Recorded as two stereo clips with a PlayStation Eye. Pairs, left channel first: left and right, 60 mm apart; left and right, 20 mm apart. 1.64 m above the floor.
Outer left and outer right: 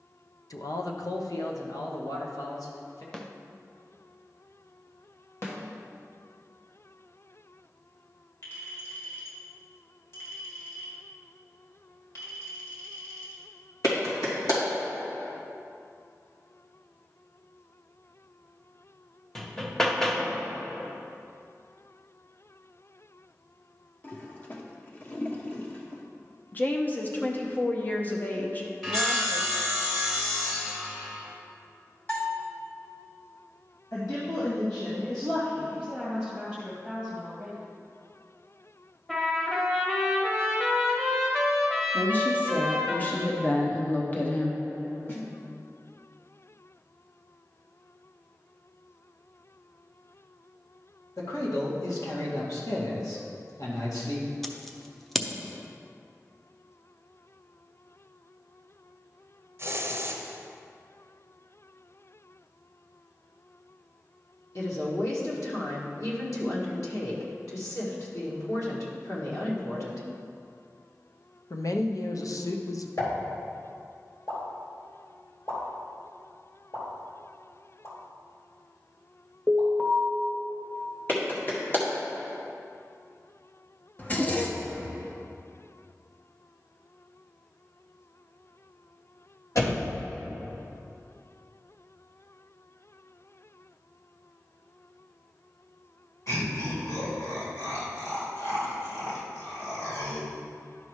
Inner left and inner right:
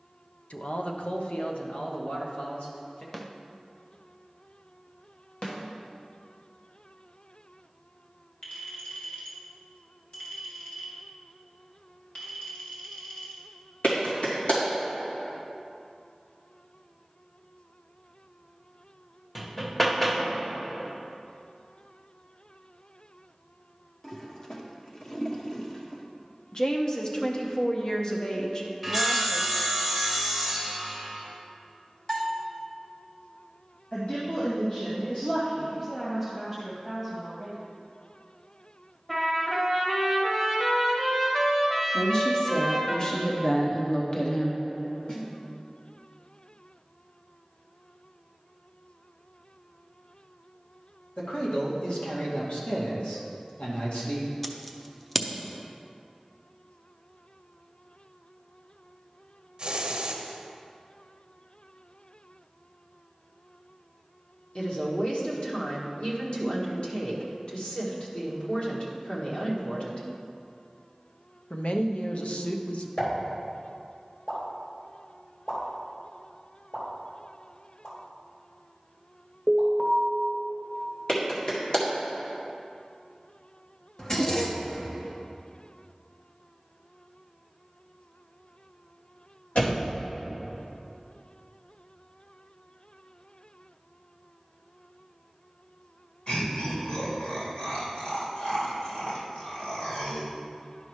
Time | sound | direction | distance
0.5 | a man speaking | 80° left | 0.6 m
3.1 | a snare drum | 10° left (ahead or behind) | 0.5 m
5.4 | a snare drum | 50° left (ahead or behind) | 1.2 m
8.4 | a clink | 55° left (ahead or behind) | 2.5 m
13.8 | a clap | 75° left (ahead or behind) | 3 m
19.4 | hammering | 10° left (ahead or behind) | 0.7 m
24.0 | a toilet flushing | 30° left (ahead or behind) | 0.8 m
26.5 | a woman speaking | 30° left (ahead or behind) | 0.7 m
28.8 | sawing | 5° left (ahead or behind) | 1.6 m
32.1 | a bell | 40° left (ahead or behind) | 1.6 m
33.9 | a woman speaking | 80° left | 1.9 m
35.8 | a woman speaking | 10° left (ahead or behind) | 1.9 m
39.1 | a trumpet | 10° left (ahead or behind) | 1.5 m
41.9 | a woman speaking | 30° left (ahead or behind) | 0.9 m
45.1 | a snare drum | 40° left (ahead or behind) | 1.6 m
51.2 | a man speaking | 80° left | 2 m
54.4 | scissors | 5° left (ahead or behind) | 0.6 m
59.6 | a hiss | 45° right (ahead or behind) | 0.6 m
64.5 | a woman speaking | 60° left (ahead or behind) | 1.6 m
71.5 | a woman speaking | 70° left (ahead or behind) | 0.7 m
73.0 | a pop | 55° left (ahead or behind) | 2.5 m
79.5 | an alarm | 10° left (ahead or behind) | 1.3 m
81.1 | a clap | 35° left (ahead or behind) | 1.8 m
84.0 | a zipper | 25° left (ahead or behind) | 0.7 m
89.5 | a door slam | 65° left (ahead or behind) | 2 m
96.3 | laughter | 65° left (ahead or behind) | 2.5 m